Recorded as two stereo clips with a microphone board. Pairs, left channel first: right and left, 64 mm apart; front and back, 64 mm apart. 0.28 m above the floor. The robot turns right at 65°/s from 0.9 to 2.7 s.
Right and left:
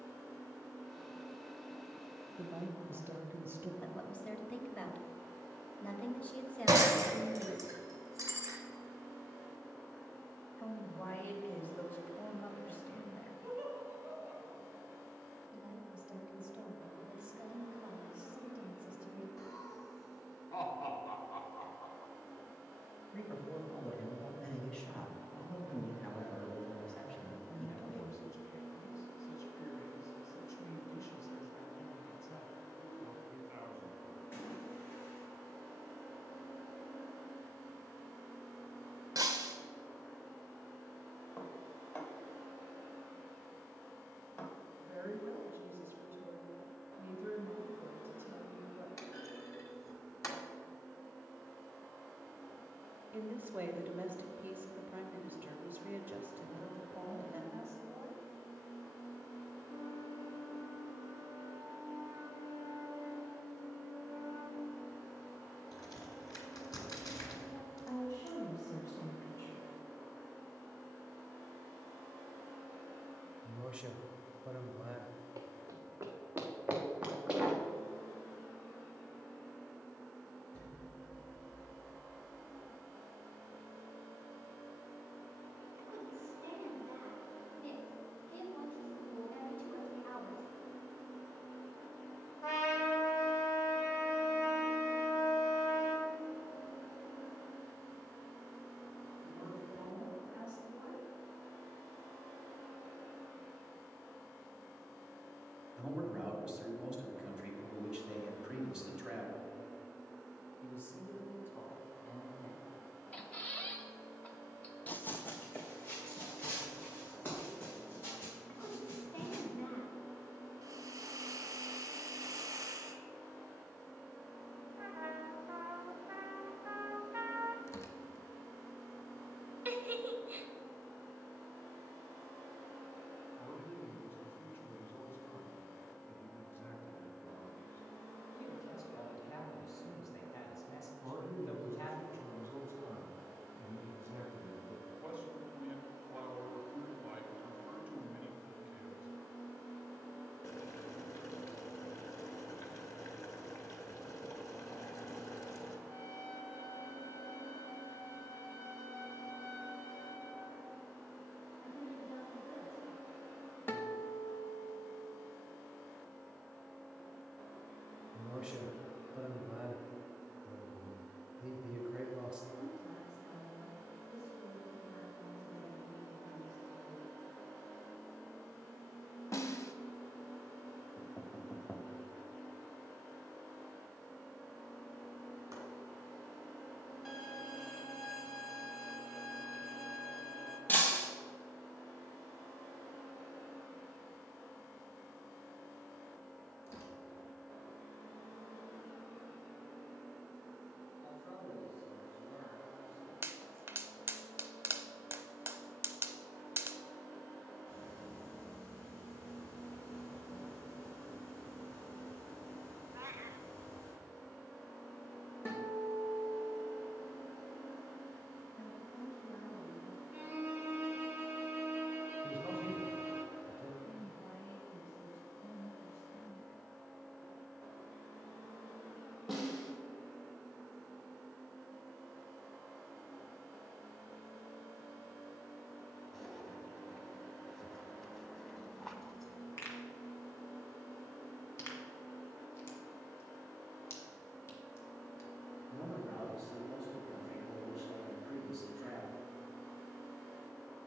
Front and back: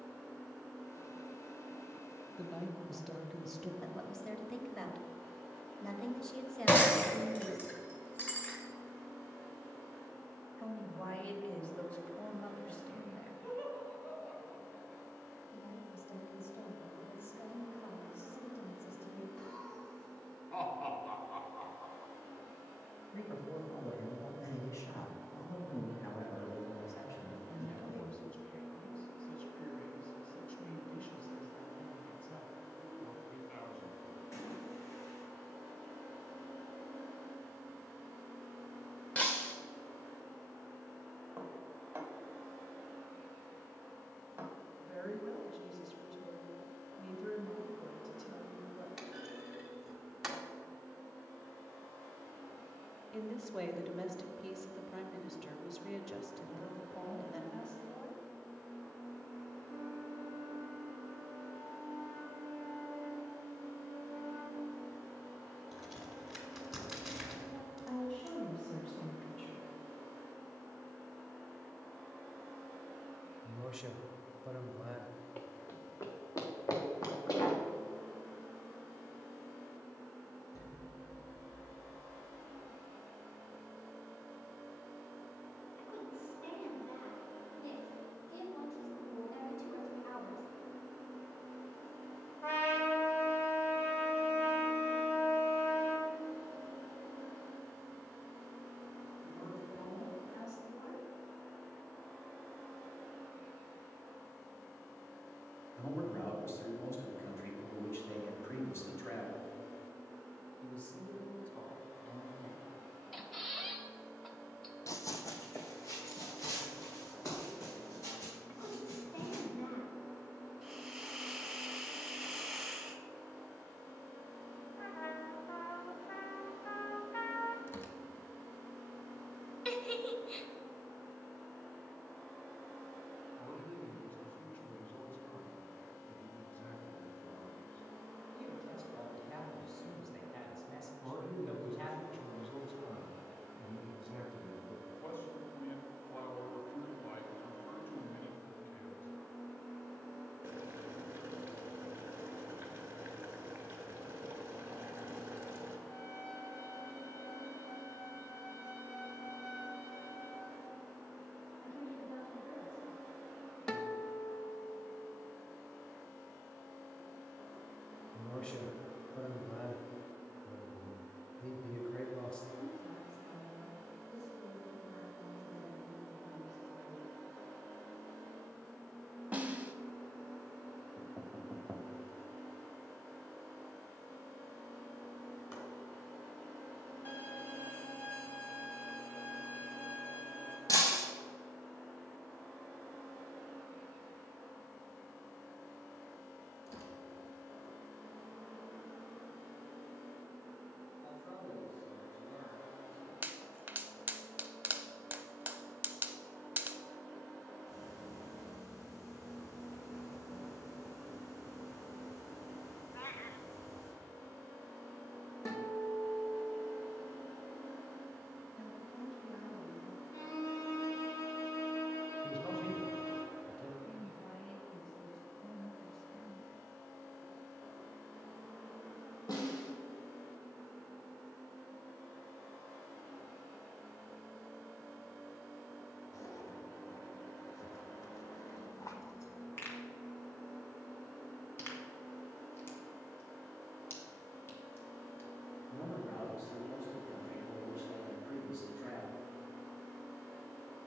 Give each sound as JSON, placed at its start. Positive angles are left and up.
{"t": 2.4, "sound": "a woman speaking", "azimuth_deg": 65, "distance_m": 1.0}
{"t": 3.8, "sound": "a woman speaking", "azimuth_deg": -60, "distance_m": 0.9}
{"t": 6.7, "sound": "breaking glass", "azimuth_deg": 60, "distance_m": 1.7}
{"t": 10.6, "sound": "a woman speaking", "azimuth_deg": -50, "distance_m": 1.4}
{"t": 13.4, "sound": "laughter", "azimuth_deg": 45, "distance_m": 2.0}
{"t": 15.5, "sound": "a woman speaking", "azimuth_deg": 25, "distance_m": 1.3}
{"t": 19.4, "sound": "laughter", "azimuth_deg": -70, "distance_m": 2.0}
{"t": 23.1, "sound": "a man speaking", "azimuth_deg": -15, "distance_m": 1.9}
{"t": 27.5, "sound": "a woman speaking", "azimuth_deg": -65, "distance_m": 1.7}
{"t": 32.8, "sound": "a man speaking", "azimuth_deg": 75, "distance_m": 1.9}
{"t": 34.3, "sound": "a splash", "azimuth_deg": -40, "distance_m": 2.5}
{"t": 39.1, "sound": "breaking glass", "azimuth_deg": 70, "distance_m": 1.0}
{"t": 41.4, "sound": "dishes clattering", "azimuth_deg": -135, "distance_m": 1.2}
{"t": 44.8, "sound": "a woman speaking", "azimuth_deg": 90, "distance_m": 1.7}
{"t": 49.0, "sound": "a clunk", "azimuth_deg": -95, "distance_m": 1.9}
{"t": 53.1, "sound": "a woman speaking", "azimuth_deg": 90, "distance_m": 1.0}
{"t": 56.4, "sound": "a woman speaking", "azimuth_deg": 70, "distance_m": 1.6}
{"t": 59.6, "sound": "a flute", "azimuth_deg": 60, "distance_m": 1.6}
{"t": 65.7, "sound": "a crack", "azimuth_deg": -90, "distance_m": 2.0}
{"t": 67.5, "sound": "a woman speaking", "azimuth_deg": -70, "distance_m": 1.5}
{"t": 73.4, "sound": "a man speaking", "azimuth_deg": 115, "distance_m": 0.9}
{"t": 75.4, "sound": "running footsteps", "azimuth_deg": 65, "distance_m": 1.0}
{"t": 80.5, "sound": "an explosion", "azimuth_deg": -20, "distance_m": 2.0}
{"t": 85.8, "sound": "a woman speaking", "azimuth_deg": 45, "distance_m": 2.5}
{"t": 87.6, "sound": "a woman speaking", "azimuth_deg": -25, "distance_m": 3.5}
{"t": 92.4, "sound": "a trumpet", "azimuth_deg": -50, "distance_m": 1.9}
{"t": 99.2, "sound": "a woman speaking", "azimuth_deg": 20, "distance_m": 3.0}
{"t": 105.8, "sound": "a man speaking", "azimuth_deg": 20, "distance_m": 2.0}
{"t": 110.6, "sound": "a man speaking", "azimuth_deg": -55, "distance_m": 1.6}
{"t": 113.1, "sound": "a squeak", "azimuth_deg": -85, "distance_m": 0.9}
{"t": 114.9, "sound": "running footsteps", "azimuth_deg": -30, "distance_m": 0.6}
{"t": 118.5, "sound": "a woman speaking", "azimuth_deg": -35, "distance_m": 2.5}
{"t": 120.6, "sound": "a hiss", "azimuth_deg": 95, "distance_m": 0.8}
{"t": 124.8, "sound": "a trumpet", "azimuth_deg": 45, "distance_m": 0.9}
{"t": 127.7, "sound": "tearing paper", "azimuth_deg": -50, "distance_m": 0.8}
{"t": 129.7, "sound": "a giggle", "azimuth_deg": 70, "distance_m": 0.6}
{"t": 133.4, "sound": "a man speaking", "azimuth_deg": -50, "distance_m": 1.4}
{"t": 138.3, "sound": "a man speaking", "azimuth_deg": -80, "distance_m": 2.5}
{"t": 141.0, "sound": "a man speaking", "azimuth_deg": 70, "distance_m": 2.0}
{"t": 144.9, "sound": "a man speaking", "azimuth_deg": 30, "distance_m": 1.3}
{"t": 150.4, "sound": "boiling", "azimuth_deg": -125, "distance_m": 1.3}
{"t": 155.9, "sound": "a trumpet", "azimuth_deg": 35, "distance_m": 2.5}
{"t": 161.6, "sound": "a woman speaking", "azimuth_deg": -50, "distance_m": 2.5}
{"t": 163.7, "sound": "a guitar", "azimuth_deg": -65, "distance_m": 0.8}
{"t": 168.1, "sound": "a man speaking", "azimuth_deg": 45, "distance_m": 1.0}
{"t": 172.5, "sound": "a woman speaking", "azimuth_deg": -50, "distance_m": 3.0}
{"t": 179.3, "sound": "a snare drum", "azimuth_deg": -120, "distance_m": 0.6}
{"t": 181.0, "sound": "knocking", "azimuth_deg": -150, "distance_m": 0.6}
{"t": 185.5, "sound": "chopping", "azimuth_deg": 55, "distance_m": 2.5}
{"t": 187.1, "sound": "a violin", "azimuth_deg": 15, "distance_m": 1.7}
{"t": 190.7, "sound": "breaking glass", "azimuth_deg": -30, "distance_m": 1.5}
{"t": 196.7, "sound": "tearing paper", "azimuth_deg": -40, "distance_m": 2.5}
{"t": 201.0, "sound": "a man speaking", "azimuth_deg": -45, "distance_m": 2.5}
{"t": 203.2, "sound": "a pop", "azimuth_deg": 125, "distance_m": 0.6}
{"t": 207.7, "sound": "ticking", "azimuth_deg": -25, "distance_m": 2.5}
{"t": 212.9, "sound": "a cat meowing", "azimuth_deg": 50, "distance_m": 0.5}
{"t": 215.4, "sound": "a guitar", "azimuth_deg": -35, "distance_m": 3.0}
{"t": 218.5, "sound": "a woman speaking", "azimuth_deg": -85, "distance_m": 1.7}
{"t": 220.1, "sound": "a violin", "azimuth_deg": 25, "distance_m": 1.1}
{"t": 222.2, "sound": "a man speaking", "azimuth_deg": 65, "distance_m": 1.7}
{"t": 223.8, "sound": "a woman speaking", "azimuth_deg": -80, "distance_m": 1.9}
{"t": 229.3, "sound": "a snare drum", "azimuth_deg": 5, "distance_m": 2.5}
{"t": 236.1, "sound": "a zipper", "azimuth_deg": 0, "distance_m": 1.0}
{"t": 239.6, "sound": "a pop", "azimuth_deg": -45, "distance_m": 1.6}
{"t": 245.7, "sound": "a man speaking", "azimuth_deg": 5, "distance_m": 2.5}